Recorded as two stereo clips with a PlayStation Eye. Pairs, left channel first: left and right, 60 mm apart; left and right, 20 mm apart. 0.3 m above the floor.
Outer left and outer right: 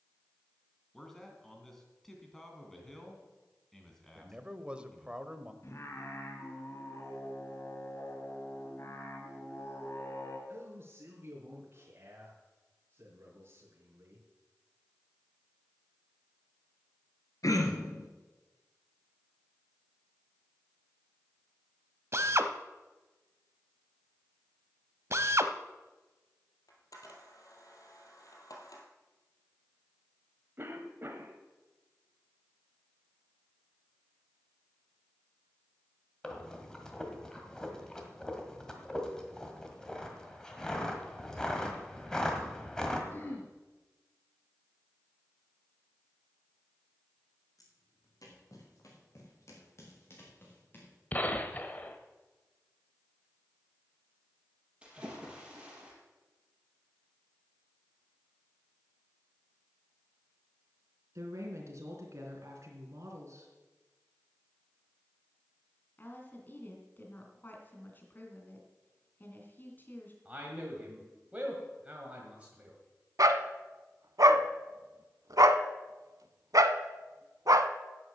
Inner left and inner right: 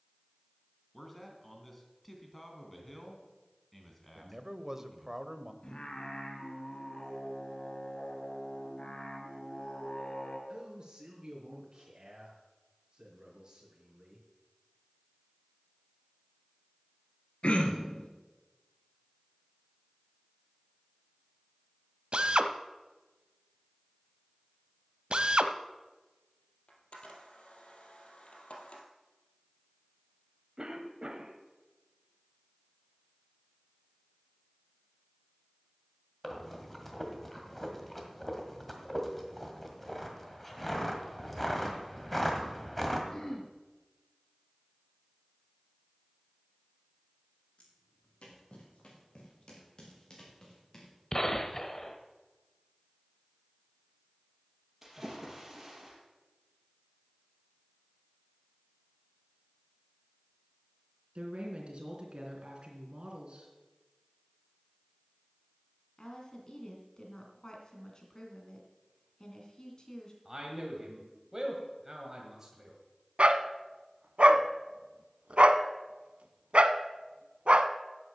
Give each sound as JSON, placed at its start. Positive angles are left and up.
{"t": 0.9, "sound": "a man speaking", "side_deg": 5, "distance_m": 2.5}
{"t": 4.2, "sound": "a man speaking", "side_deg": -15, "distance_m": 0.9}
{"t": 5.6, "sound": "singing", "side_deg": 50, "distance_m": 2.0}
{"t": 10.5, "sound": "a man speaking", "side_deg": -45, "distance_m": 4.0}
{"t": 17.4, "sound": "throat clearing", "side_deg": 80, "distance_m": 1.7}
{"t": 22.1, "sound": "a drill", "side_deg": -50, "distance_m": 0.6}
{"t": 26.7, "sound": "a camera shutter", "side_deg": 75, "distance_m": 2.0}
{"t": 30.6, "sound": "a cough", "side_deg": -40, "distance_m": 1.1}
{"t": 36.2, "sound": "breathing", "side_deg": 10, "distance_m": 1.7}
{"t": 43.1, "sound": "throat clearing", "side_deg": 30, "distance_m": 2.5}
{"t": 47.6, "sound": "footsteps", "side_deg": 85, "distance_m": 5.0}
{"t": 51.1, "sound": "a gunshot", "side_deg": 30, "distance_m": 1.1}
{"t": 54.8, "sound": "a splash", "side_deg": -20, "distance_m": 4.0}
{"t": 61.1, "sound": "a woman speaking", "side_deg": -55, "distance_m": 3.0}
{"t": 66.0, "sound": "a woman speaking", "side_deg": 35, "distance_m": 2.5}
{"t": 70.2, "sound": "a man speaking", "side_deg": -20, "distance_m": 2.0}
{"t": 73.2, "sound": "a dog barking", "side_deg": -80, "distance_m": 0.7}